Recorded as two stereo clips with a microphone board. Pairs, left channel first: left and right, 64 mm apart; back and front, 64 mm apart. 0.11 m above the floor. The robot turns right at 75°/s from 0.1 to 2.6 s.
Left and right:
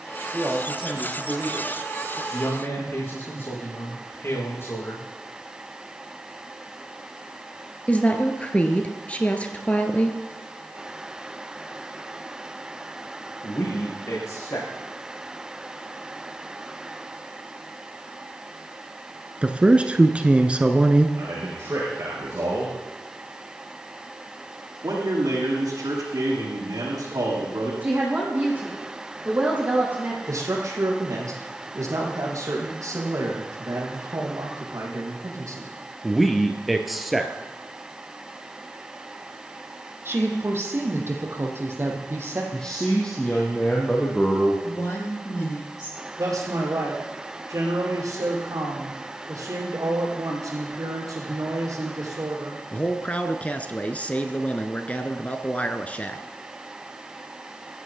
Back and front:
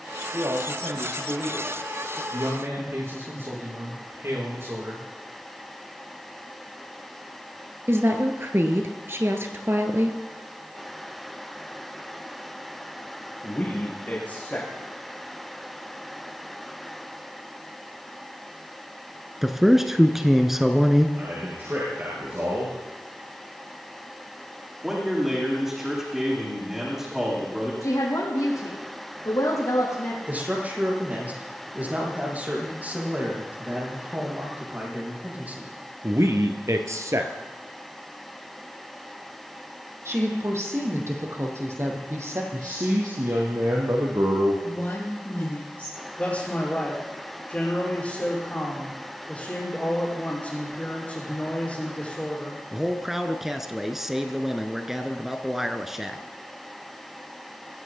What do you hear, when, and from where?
0.3 s a man speaking: 40° right, 4.5 m; by 2.2 s 100° left, 4.5 m
2.3 s a man speaking: 20° left, 7.5 m; by 5.1 s 45° left, 7.5 m
7.9 s a woman speaking: 30° left, 1.8 m
13.4 s a man speaking: 115° left, 6 m
19.4 s a man speaking: 75° right, 1.2 m
21.2 s a man speaking: 50° right, 6.5 m
24.8 s a man speaking: 80° right, 6.5 m
27.8 s a woman speaking: 150° right, 6 m
30.3 s a man speaking: 65° right, 5 m
36.0 s a man speaking: straight ahead, 1.8 m
40.0 s a woman speaking: 40° right, 3.5 m
42.5 s a man speaking: 15° left, 3 m
44.6 s a woman speaking: 115° left, 3.5 m
46.2 s a man speaking: 110° right, 5.5 m
52.7 s a man speaking: 75° left, 1.1 m